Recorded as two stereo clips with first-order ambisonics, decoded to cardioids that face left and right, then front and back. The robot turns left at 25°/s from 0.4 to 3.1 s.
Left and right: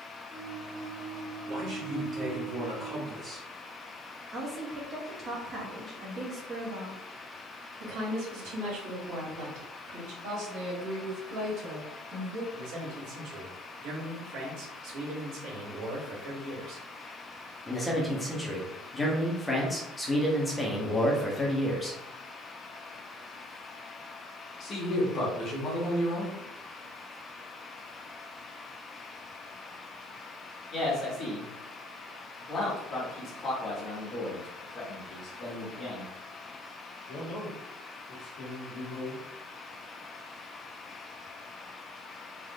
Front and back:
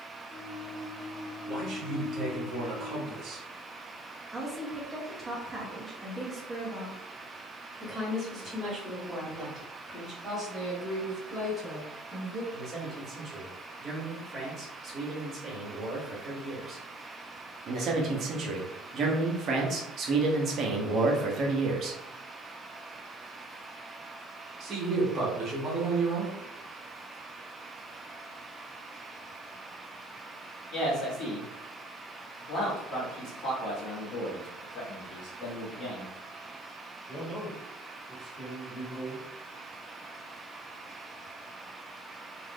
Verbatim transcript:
Why should you be taken for an accomplice? Allison picked up the top package, a big square rock. The kindness was too much for the war I got. Which also they agree with Plato. In the seventeenth century, Germany, France, Sweden, and Spain warred for thirty years. In the seventeenth century, Germany, France, Sweden, and Spain warred for thirty years. See here, publisher, what one you're on? Yes, I see. Blount brought a piece clockwise around the board, threatening to use then move again. No, no. It's going to be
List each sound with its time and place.
1.5 s a man speaking: 120° right, 1.1 m; by 3.5 s 160° right, 1.1 m
4.3 s a woman speaking: 105° right, 0.8 m
7.8 s a woman speaking: 105° right, 1.7 m
10.2 s a woman speaking: 85° right, 1.7 m
12.5 s a man speaking: 100° right, 1.5 m
17.7 s a man speaking: 165° left, 0.7 m
24.6 s a woman speaking: 130° left, 1.1 m
30.7 s a man speaking: 35° left, 1.6 m
37.1 s a man speaking: 95° left, 1.4 m